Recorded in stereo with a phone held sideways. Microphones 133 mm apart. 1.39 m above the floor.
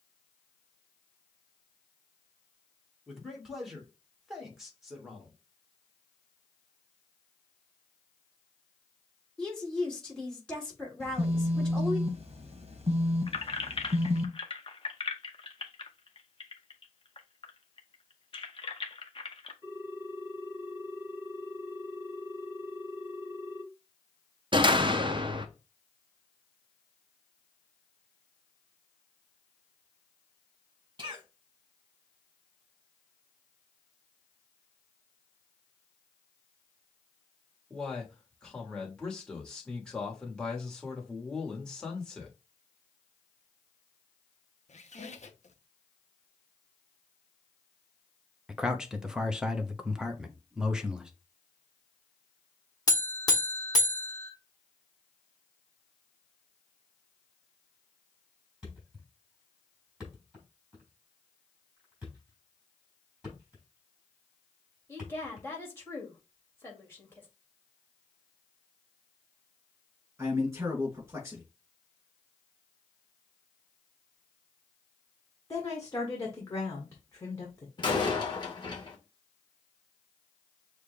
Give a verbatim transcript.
With great pleasure. Thanks, said Ronald. He is used to these desperate rallies, which always... Why, Comrade Bristow sneaks off and buys a sort of woolen sunset. I crouched at the far side of the compartment, motionless. Egad, that is true, said Lucian, kissing. I am in terrible perplexity. Then I started at the ground, trimmed up the...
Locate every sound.
3.1 s a man speaking: centre (ahead or behind), 1.7 m
9.4 s a woman speaking: 5° left (ahead or behind), 2.5 m
11.0 s a phone buzzing: 50° right (ahead or behind), 1.0 m
13.3 s keys jangling: 45° left (ahead or behind), 0.7 m
19.6 s a ringtone: 10° right (ahead or behind), 3.5 m
24.5 s a door slam: 40° right (ahead or behind), 0.5 m
31.0 s a cough: 35° right (ahead or behind), 1.3 m
37.7 s a man speaking: 5° left (ahead or behind), 1.4 m
44.7 s a squeak: 65° left (ahead or behind), 0.7 m
48.5 s a man speaking: 5° right (ahead or behind), 0.6 m
52.9 s a buzzer: 30° left (ahead or behind), 1.2 m
58.6 s a thud: 10° right (ahead or behind), 3.5 m
64.9 s a woman speaking: 20° left (ahead or behind), 2 m
70.2 s a man speaking: 20° right (ahead or behind), 2.5 m
75.5 s a woman speaking: 25° left (ahead or behind), 1.4 m
77.8 s a door slam: 35° left (ahead or behind), 1.2 m